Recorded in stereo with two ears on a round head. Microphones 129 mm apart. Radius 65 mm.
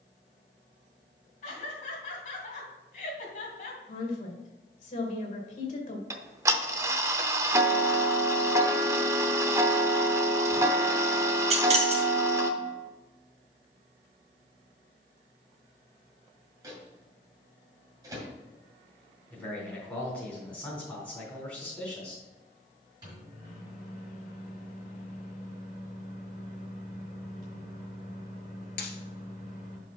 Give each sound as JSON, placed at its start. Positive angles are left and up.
{"t": 1.4, "sound": "laughter", "side_deg": 55, "distance_m": 3.0}
{"t": 3.9, "sound": "a woman speaking", "side_deg": 50, "distance_m": 2.0}
{"t": 6.1, "sound": "ticking", "side_deg": -20, "distance_m": 0.6}
{"t": 11.5, "sound": "keys jangling", "side_deg": -45, "distance_m": 1.0}
{"t": 16.6, "sound": "a microwave", "side_deg": -25, "distance_m": 1.9}
{"t": 19.3, "sound": "a man speaking", "side_deg": 10, "distance_m": 3.5}
{"t": 23.0, "sound": "a microwave", "side_deg": -30, "distance_m": 4.0}
{"t": 28.8, "sound": "a dropped coin", "side_deg": 70, "distance_m": 2.0}